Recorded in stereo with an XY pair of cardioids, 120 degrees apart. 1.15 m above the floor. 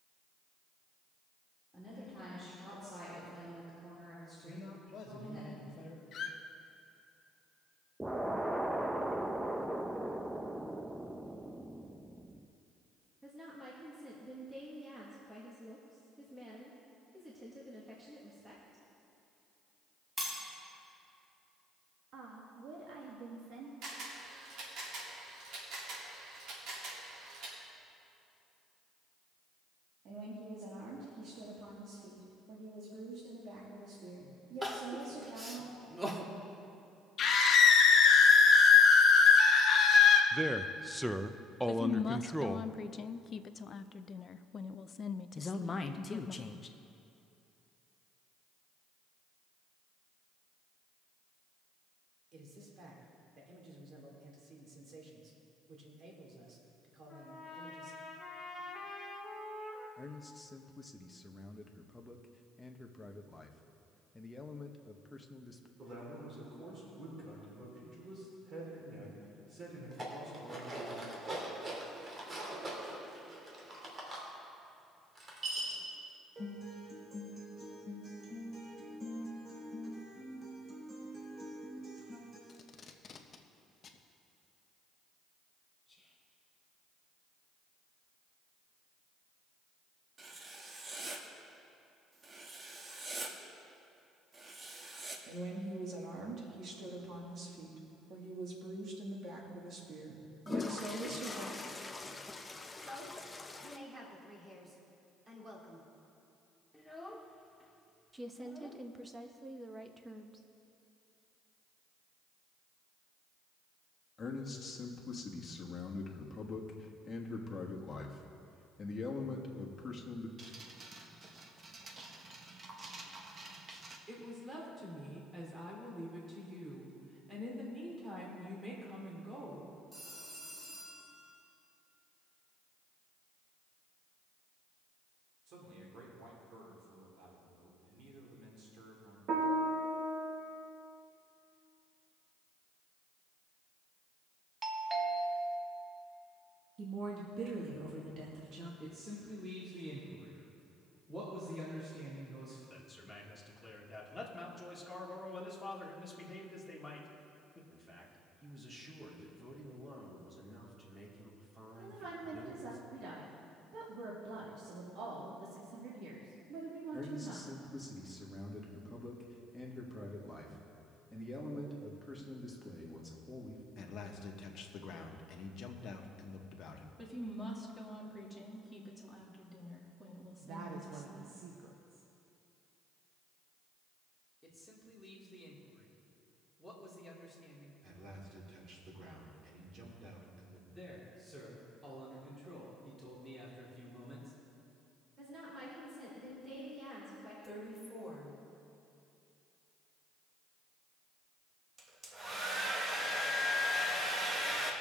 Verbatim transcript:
Another time, she caught sight of him at the corner of the street, Not pleasant, holding you a know, if I Has not my consent been daily asked by his looks, his manner, his attentive and affectionate respect? Ah, would I had been sent And when he was unarmed, he stood upon his feet, for he was bruised in the back with a spear. Yet so Mister Calamine There, sir, all if under you must control. Go on preaching, keep it till after dinner, when it will send me to His sleep. Own mind, too, changed. It is this fact that images resemble antecedent sensations, which enables us to call them images. Earnest simplicity surrounded her public and her private life, and the element of personal display. The latter was a coarse woodcut of pugilist head and neck, set in a false And when he was unarmed, he stood upon his feet, for he was bruised in the back with a spear. Yet so was he not. You may have the three hairs, and welcome. No? She assented in precisely the right terms. Earnest simplicity surrounded her public and her private life, and the element of personal... It was left to me as I will leave it to you, and in the meantime you may come and go. Suddenly a great white bird flew out of the boat, and neither of the men stirred nor He mourned bitterly over the death of John. It simply leaves the inquiry. What was the understanding those... Then Sir Magnus declared that, let Mountjoy Scarborough and his father have misbehaved as they might. In fact, he was assured that voting alone was enough to make him fine. And the fundamentalists thus pre-died, but were obliged to live all of the six hundred years, whether we want to or not. Earnest simplicity surrounded her public and her private life, and the element of personal display was wholly... At last it touched the ground, and he jumped out and looked about him. But if you must go on preaching, keep it till after dinner, when it will send That is one of the secrets. It simply leaves the inquiry. What was the understanding? At last it touched the ground, and he jumped out and looked. There, sir, all under control, he told me after a few moments. Has not my consent been daily asked by thirty-four?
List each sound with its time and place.
1.7 s a woman speaking: 20° right, 4 m
4.4 s a man speaking: 50° left, 1.8 m
6.1 s a squeak: 55° left, 0.9 m
8.0 s an explosion: 10° right, 0.6 m
13.2 s a woman speaking: 15° right, 1.7 m
20.2 s breaking glass: 5° right, 4.5 m
22.1 s a woman speaking: 70° right, 1.6 m
23.8 s a camera shutter: 70° right, 3 m
30.1 s a woman speaking: 60° right, 2 m
34.6 s crying: 15° right, 1.4 m
37.2 s a scream: 55° left, 1.1 m
40.3 s a man speaking: 5° right, 0.6 m
41.7 s a woman speaking: 40° left, 0.5 m
45.4 s a man speaking: 25° left, 0.6 m
52.3 s a man speaking: 45° right, 2.5 m
57.1 s a trumpet: 25° left, 1.8 m
60.0 s a man speaking: 15° left, 1.0 m
65.8 s a man speaking: 40° right, 4 m
69.9 s dishes clattering: 30° right, 2.5 m
76.3 s a guitar: 30° right, 3.5 m
82.5 s tape being pulled: 40° left, 0.9 m
85.9 s whispering: 10° left, 4 m
90.2 s writing: 25° right, 1.3 m
95.3 s a woman speaking: 50° right, 2.5 m
100.5 s a toilet flushing: 20° left, 0.7 m
102.8 s a woman speaking: 30° right, 3 m
106.7 s a child speaking: 5° left, 1.6 m
108.1 s a woman speaking: 15° right, 1.0 m
114.2 s a man speaking: 30° left, 1.6 m
120.4 s dripping: 30° right, 1.3 m
124.1 s a woman speaking: 20° right, 3.5 m
129.9 s a phone ringing: 25° right, 3.5 m
135.5 s a man speaking: 65° right, 2.5 m
139.3 s a piano: 65° right, 1.8 m
144.6 s a doorbell: 20° right, 1.3 m
146.8 s a woman speaking: 55° right, 1.9 m
148.8 s a man speaking: 20° right, 2.5 m
152.7 s a man speaking: 10° left, 2.5 m
157.7 s a man speaking: 25° right, 3 m
161.8 s a woman speaking: 65° right, 1.9 m
166.9 s a man speaking: 5° left, 2.5 m
173.8 s a man speaking: 65° left, 1.3 m
177.0 s a woman speaking: 5° right, 2.5 m
180.4 s a woman speaking: 70° right, 1.0 m
184.4 s a man speaking: straight ahead, 3 m
187.8 s a man speaking: 50° right, 3 m
190.7 s a man speaking: 5° right, 3 m
195.2 s a woman speaking: 40° right, 4 m
197.4 s a woman speaking: straight ahead, 3.5 m
201.8 s a hair dryer: 30° right, 1.6 m